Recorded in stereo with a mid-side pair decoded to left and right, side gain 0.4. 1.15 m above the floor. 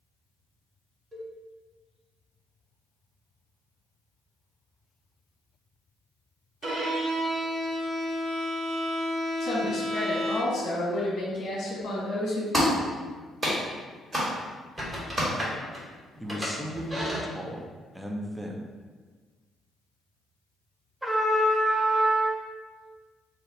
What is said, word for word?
Some discredit also would have been cast upon those who... He was so tall and thin.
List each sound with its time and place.
1.1 s a cowbell: 25° right, 1.5 m
6.6 s a violin: 70° right, 0.6 m
9.4 s a woman speaking: 65° left, 1.2 m
12.5 s a clap: 30° right, 1.4 m
14.8 s a squeak: 25° right, 1.1 m
16.2 s a man speaking: 10° right, 0.6 m
21.0 s a trumpet: 15° right, 0.6 m